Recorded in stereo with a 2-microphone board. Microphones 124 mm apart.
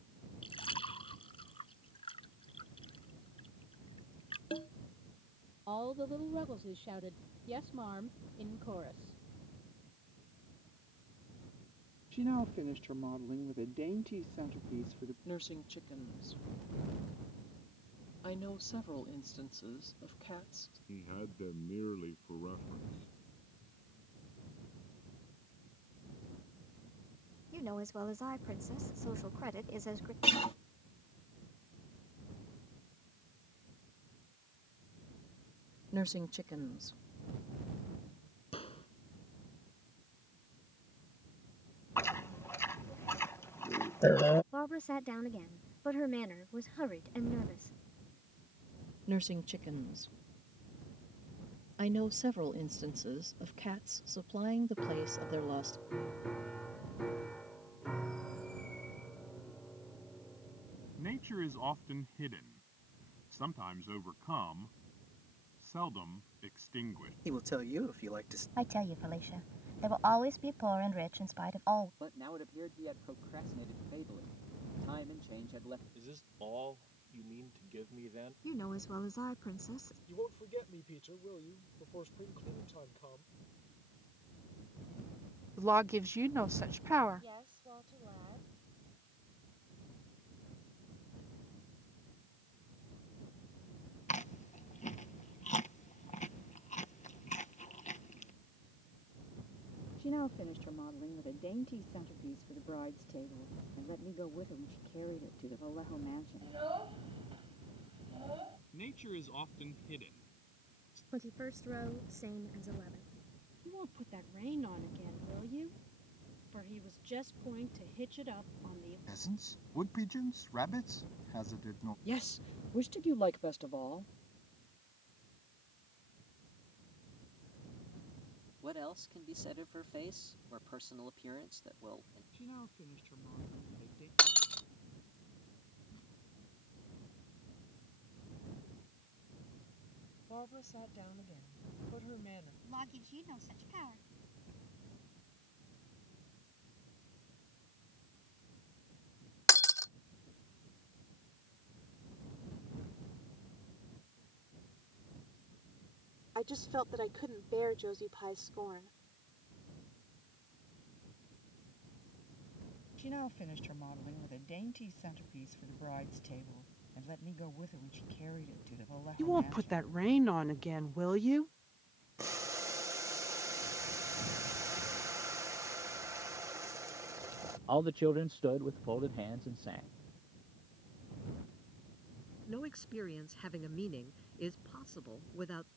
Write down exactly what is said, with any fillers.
All the little Ruggleses shouted, "Yes, Marm," in chorus. She now finished her modeling with a dainty centerpiece for the nursing chickens. I know several instances of cats. He had them merely for reference. You know as well as I, Princess, social credit is as great. Nursing chickens. Barbara sat down again, but her manner was hurried and nervous. Nursing chickens. I know several instances of cats supplying the place of their lost. Nature is often hidden, sometimes overcome, seldom extinguished. He will tell you if you like to. I tell you, Felicia, there will always be poor and rich in spite of all. But now it appeared he had procrastinated fatally. Time and change had left. Is this all you mean to give me then? You know as well as I, Princess. You won't forget me, Peter, will you, before spring cleaning time comes? The law gives you no such power. Yes, Walter lad. She now finished her modeling with a dainty centerpiece for the bride's table, and let me go with her when she carried it to the Vallejo mansion. Hello? Hello? Nature is often hidden. twenty-first row, same as eleventh. You won't put that rein on again, will you? For he was just going to hitch it up on the... Pheasants? Wood pigeons? Rabbits? Hazarded no... Yes. Which did you like best of all? What else can be said of her face or personal appearance that will... She now finished her modeling with a date. Barbara sat down again, but her manner... Law gives you no such power. I just felt that I couldn't bear Josie Pye's scorn. She now finished her modeling with a dainty centerpiece for the bride's table, and let me go with her when she carried it to the Vallejo. You won't put that rein on again, will you? All the children stood with folded hands and sang. No experience having a meaning is possible without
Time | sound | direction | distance
0.4 | a splash | 45° left (ahead or behind) | ?
5.7 | a woman speaking | 50° right (ahead or behind) | ?
12.1 | a woman speaking | 90° right | ?
15.2 | a woman speaking | 50° left (ahead or behind) | ?
20.9 | a man speaking | 70° left (ahead or behind) | ?
27.5 | a woman speaking | 25° right (ahead or behind) | ?
30.2 | a guitar | 50° left (ahead or behind) | ?
35.9 | a woman speaking | 30° right (ahead or behind) | ?
38.5 | a gunshot | 50° left (ahead or behind) | ?
42.0 | chewing | 20° left (ahead or behind) | ?
44.5 | a woman speaking | 10° left (ahead or behind) | ?
49.1 | a woman speaking | 80° right | ?
54.8 | a piano | 5° left (ahead or behind) | ?
61.0 | a man speaking | 20° right (ahead or behind) | ?
67.2 | a man speaking | 25° right (ahead or behind) | ?
68.6 | a woman speaking | 20° right (ahead or behind) | ?
72.0 | a man speaking | 40° right (ahead or behind) | ?
76.0 | a man speaking | 75° right (ahead or behind) | ?
78.4 | a woman speaking | 30° left (ahead or behind) | ?
80.1 | a man speaking | 60° left (ahead or behind) | ?
85.6 | a woman speaking | 20° right (ahead or behind) | ?
87.2 | a woman speaking | 40° right (ahead or behind) | ?
94.1 | chewing | 75° left (ahead or behind) | ?
100.0 | a woman speaking | 60° left (ahead or behind) | ?
106.4 | a child speaking | 45° right (ahead or behind) | ?
108.7 | a man speaking | 80° left | ?
111.1 | a woman speaking | 25° right (ahead or behind) | ?
113.7 | a woman speaking | 85° right | ?
119.1 | a man speaking | 25° left (ahead or behind) | ?
122.0 | a man speaking | 60° left (ahead or behind) | ?
128.6 | a man speaking | 45° right (ahead or behind) | ?
132.3 | a woman speaking | 55° left (ahead or behind) | ?
134.2 | breaking glass | 10° left (ahead or behind) | ?
135.9 | a squeak | 40° left (ahead or behind) | ?
140.3 | a woman speaking | 65° left (ahead or behind) | ?
142.6 | a woman speaking | 75° right (ahead or behind) | ?
149.5 | breaking glass | 25° left (ahead or behind) | ?
156.3 | a woman speaking | 40° right (ahead or behind) | ?
163.0 | a woman speaking | 85° left | ?
169.2 | a woman speaking | centre (ahead or behind) | ?
172.2 | boiling | 25° right (ahead or behind) | ?
177.7 | a man speaking | 40° right (ahead or behind) | ?
182.5 | a man speaking | 5° left (ahead or behind) | ?